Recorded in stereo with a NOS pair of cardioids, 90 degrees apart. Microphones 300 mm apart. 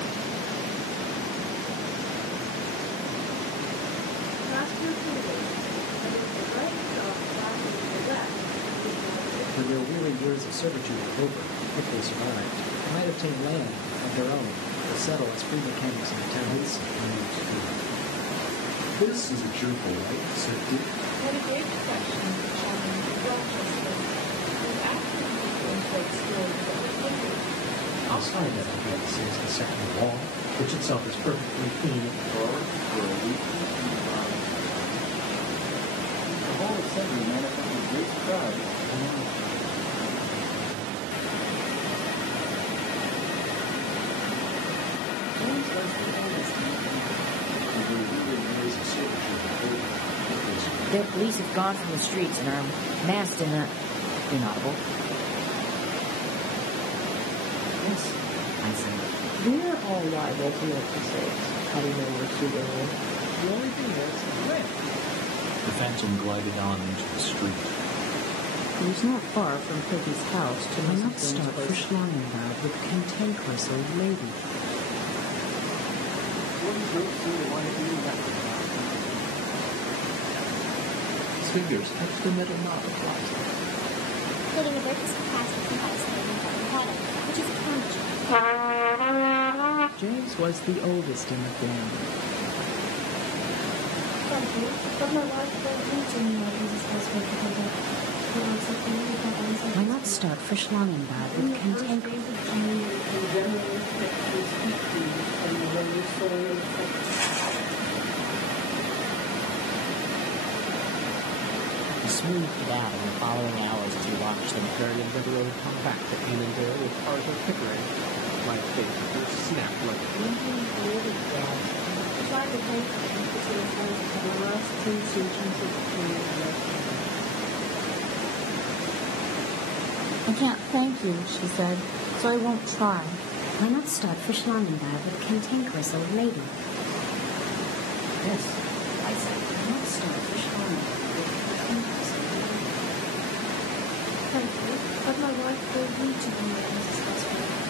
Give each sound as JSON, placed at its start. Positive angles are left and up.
{"t": 4.5, "sound": "a woman speaking", "azimuth_deg": 50, "distance_m": 3.5}
{"t": 9.6, "sound": "a man speaking", "azimuth_deg": 60, "distance_m": 1.3}
{"t": 16.5, "sound": "a man speaking", "azimuth_deg": 70, "distance_m": 2.5}
{"t": 21.2, "sound": "a woman speaking", "azimuth_deg": -20, "distance_m": 4.5}
{"t": 28.1, "sound": "a man speaking", "azimuth_deg": 25, "distance_m": 3.0}
{"t": 32.2, "sound": "a man speaking", "azimuth_deg": 15, "distance_m": 2.5}
{"t": 36.4, "sound": "a man speaking", "azimuth_deg": 15, "distance_m": 2.5}
{"t": 38.8, "sound": "a man speaking", "azimuth_deg": 35, "distance_m": 4.0}
{"t": 45.4, "sound": "a woman speaking", "azimuth_deg": 35, "distance_m": 1.5}
{"t": 47.7, "sound": "a man speaking", "azimuth_deg": 60, "distance_m": 2.0}
{"t": 50.9, "sound": "a man speaking", "azimuth_deg": -5, "distance_m": 0.7}
{"t": 57.8, "sound": "a man speaking", "azimuth_deg": -60, "distance_m": 3.0}
{"t": 59.4, "sound": "a woman speaking", "azimuth_deg": 5, "distance_m": 1.1}
{"t": 63.4, "sound": "a woman speaking", "azimuth_deg": 45, "distance_m": 0.7}
{"t": 65.7, "sound": "a man speaking", "azimuth_deg": -20, "distance_m": 1.2}
{"t": 68.8, "sound": "a woman speaking", "azimuth_deg": 15, "distance_m": 0.6}
{"t": 70.8, "sound": "a woman speaking", "azimuth_deg": 60, "distance_m": 0.9}
{"t": 76.5, "sound": "a man speaking", "azimuth_deg": 15, "distance_m": 3.0}
{"t": 81.4, "sound": "a woman speaking", "azimuth_deg": -30, "distance_m": 1.7}
{"t": 84.5, "sound": "a woman speaking", "azimuth_deg": 20, "distance_m": 1.3}
{"t": 88.3, "sound": "a trumpet", "azimuth_deg": 20, "distance_m": 0.9}
{"t": 90.0, "sound": "a woman speaking", "azimuth_deg": 55, "distance_m": 0.7}
{"t": 94.3, "sound": "a woman speaking", "azimuth_deg": 20, "distance_m": 5.0}
{"t": 99.7, "sound": "a woman speaking", "azimuth_deg": -65, "distance_m": 0.5}
{"t": 101.2, "sound": "a woman speaking", "azimuth_deg": 40, "distance_m": 3.0}
{"t": 107.0, "sound": "crumpling", "azimuth_deg": 10, "distance_m": 3.0}
{"t": 112.0, "sound": "a man speaking", "azimuth_deg": -20, "distance_m": 0.6}
{"t": 114.8, "sound": "a man speaking", "azimuth_deg": -65, "distance_m": 0.6}
{"t": 120.1, "sound": "a woman speaking", "azimuth_deg": 25, "distance_m": 4.5}
{"t": 122.2, "sound": "a woman speaking", "azimuth_deg": -15, "distance_m": 3.0}
{"t": 124.2, "sound": "a woman speaking", "azimuth_deg": 15, "distance_m": 0.9}
{"t": 130.3, "sound": "a woman speaking", "azimuth_deg": -15, "distance_m": 0.8}
{"t": 133.6, "sound": "a woman speaking", "azimuth_deg": 55, "distance_m": 1.1}
{"t": 138.2, "sound": "a man speaking", "azimuth_deg": 10, "distance_m": 5.0}
{"t": 139.5, "sound": "a woman speaking", "azimuth_deg": 65, "distance_m": 1.8}
{"t": 144.3, "sound": "a woman speaking", "azimuth_deg": 60, "distance_m": 1.8}